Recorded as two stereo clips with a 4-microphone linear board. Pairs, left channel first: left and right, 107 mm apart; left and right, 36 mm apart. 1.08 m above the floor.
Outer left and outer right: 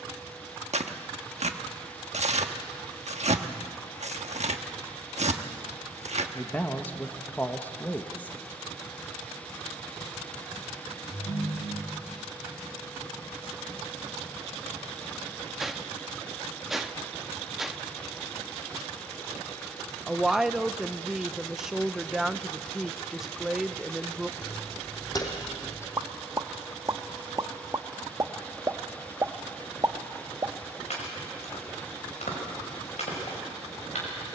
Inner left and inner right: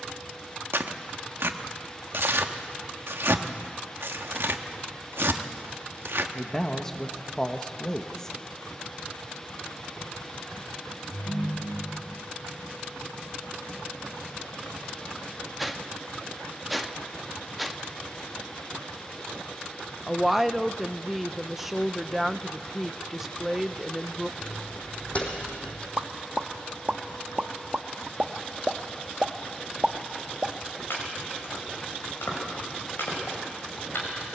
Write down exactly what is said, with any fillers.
A balance with false weights. A wide open V from the shoulder down to the peak, displayed and embroidered.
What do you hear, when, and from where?
0.7 s tearing paper: 75° right (ahead or behind), 1.1 m
6.3 s a man speaking: 15° left (ahead or behind), 1.3 m
11.1 s a ringtone: 60° left (ahead or behind), 7.5 m
15.6 s a whoosh: centre (ahead or behind), 0.8 m
20.1 s a woman speaking: 5° right (ahead or behind), 0.7 m
24.4 s footsteps: 40° left (ahead or behind), 4 m; by 25.9 s 25° left (ahead or behind), 3 m
26.0 s a pop: 30° right (ahead or behind), 0.8 m
30.9 s chopping: 85° left, 5.5 m